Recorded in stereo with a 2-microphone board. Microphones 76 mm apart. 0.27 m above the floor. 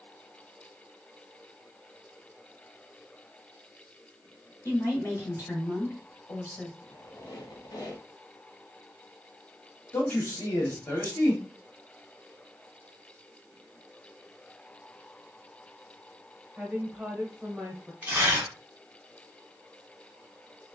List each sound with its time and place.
4.7 s a woman speaking: 45° left (ahead or behind), 1.8 m
6.8 s a squeak: 60° left (ahead or behind), 0.9 m
9.9 s a man speaking: 35° left (ahead or behind), 1.2 m
16.6 s a woman speaking: 10° right (ahead or behind), 1.1 m
18.0 s tearing paper: 25° right (ahead or behind), 1.3 m